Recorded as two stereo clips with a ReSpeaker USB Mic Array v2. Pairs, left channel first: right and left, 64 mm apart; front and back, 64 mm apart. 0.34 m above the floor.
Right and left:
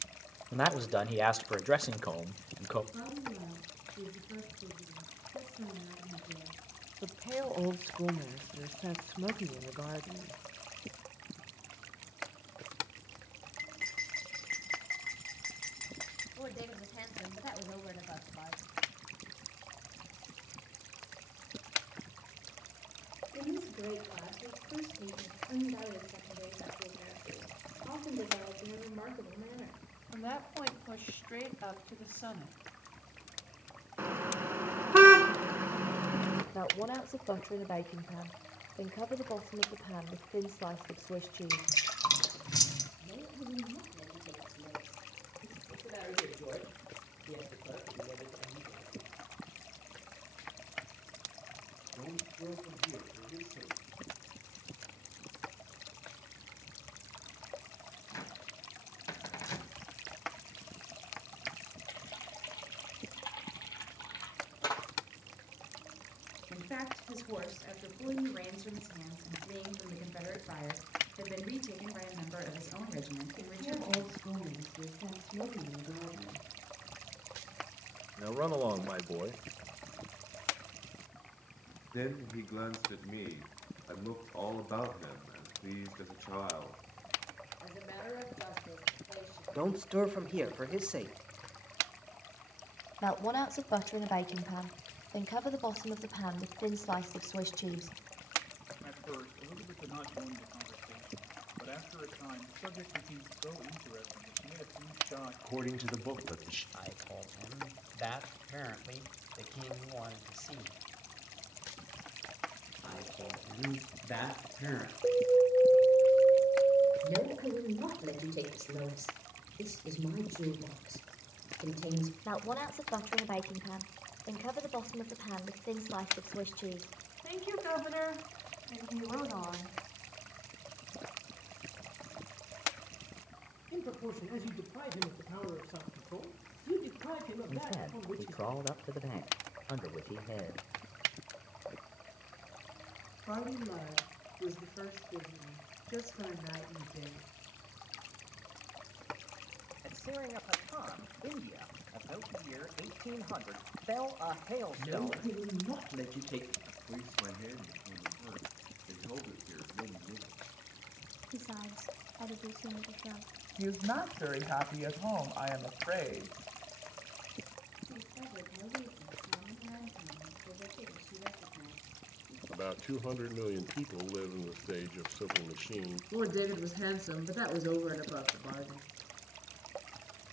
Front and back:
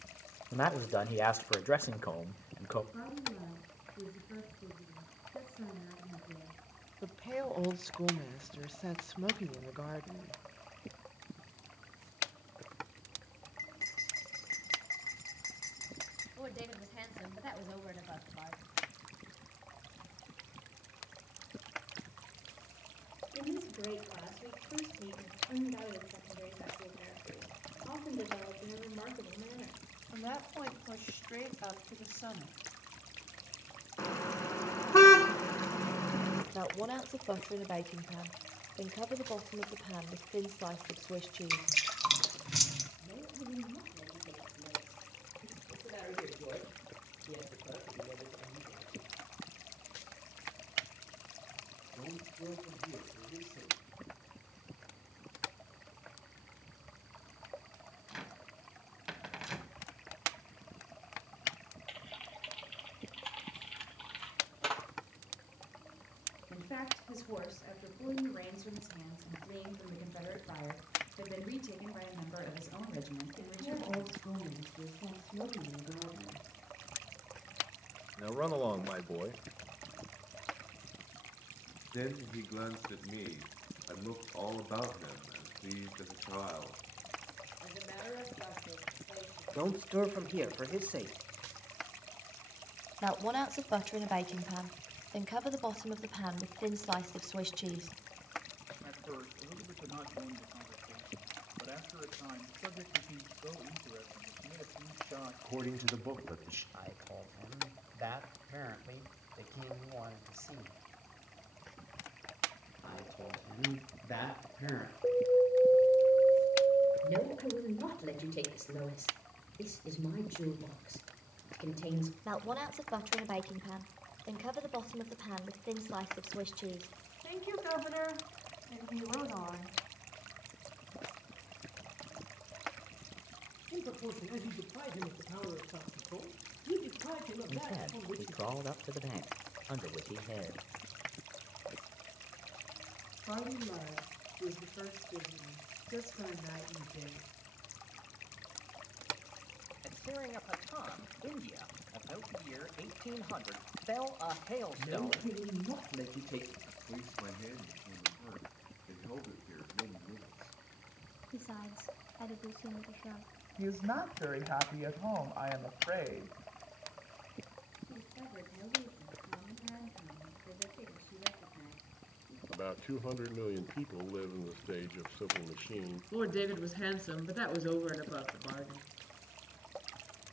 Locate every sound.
0.5 s a man speaking: 5° right, 1.2 m
2.9 s a woman speaking: 65° left, 5 m
7.0 s a woman speaking: 80° left, 0.9 m
13.6 s cutlery clinking: 15° right, 1.9 m
16.4 s a woman speaking: 100° right, 2.5 m
23.3 s a woman speaking: 45° left, 7 m
30.1 s a woman speaking: 40° right, 2 m
34.0 s a car horn: 30° left, 2 m
36.5 s a woman speaking: 80° right, 1.1 m
41.5 s dripping: 90° right, 2 m
43.0 s a woman speaking: 45° right, 9 m
45.7 s a man speaking: 45° right, 7.5 m
52.0 s a man speaking: 25° right, 8.5 m
58.1 s a cupboard door: 100° right, 1.3 m
61.9 s typing on a keyboard: 85° right, 2.5 m
66.5 s a woman speaking: 5° right, 6.5 m
73.4 s a woman speaking: straight ahead, 7.5 m
78.2 s a man speaking: 75° left, 1.1 m
81.9 s a man speaking: 45° right, 4 m
87.6 s a woman speaking: 50° right, 5.5 m
89.5 s a man speaking: 150° left, 1.2 m
93.0 s a woman speaking: 100° right, 1.6 m
98.8 s a man speaking: 140° right, 1.6 m
105.4 s a man speaking: 160° right, 1.7 m
106.7 s a man speaking: 170° right, 2 m
112.8 s a man speaking: 30° right, 6.5 m
115.0 s an alarm: 40° right, 5 m
117.0 s a woman speaking: 45° left, 6.5 m
122.2 s a woman speaking: 120° right, 1.4 m
127.2 s a woman speaking: 40° right, 3.5 m
133.7 s a man speaking: 50° right, 6 m
137.5 s a man speaking: 90° right, 1.1 m
143.3 s a woman speaking: 45° right, 5 m
149.8 s a man speaking: 60° left, 1.7 m
154.8 s a woman speaking: 25° right, 5 m
156.7 s a man speaking: 35° left, 4 m
161.3 s a woman speaking: 50° left, 2 m
163.6 s a woman speaking: 145° left, 1.5 m
167.9 s a woman speaking: 55° left, 7.5 m
172.5 s a man speaking: 10° right, 1.0 m
176.1 s a woman speaking: 70° left, 3.5 m